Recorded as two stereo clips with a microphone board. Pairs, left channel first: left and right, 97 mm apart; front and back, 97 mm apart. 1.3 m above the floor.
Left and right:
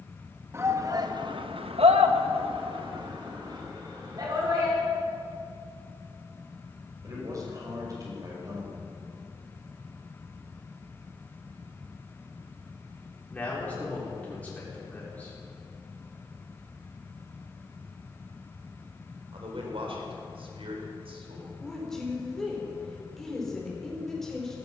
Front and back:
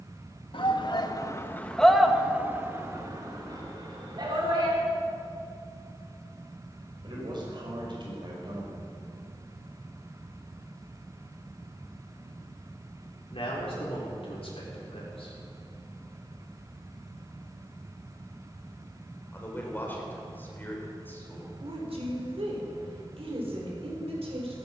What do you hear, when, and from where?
0.5 s a shout: 25° right, 1.7 m; by 4.8 s 140° right, 4 m
7.0 s a man speaking: 145° right, 5.5 m
13.3 s a man speaking: 15° left, 4 m
19.3 s a man speaking: 70° right, 4 m
21.6 s a woman speaking: 175° left, 4.5 m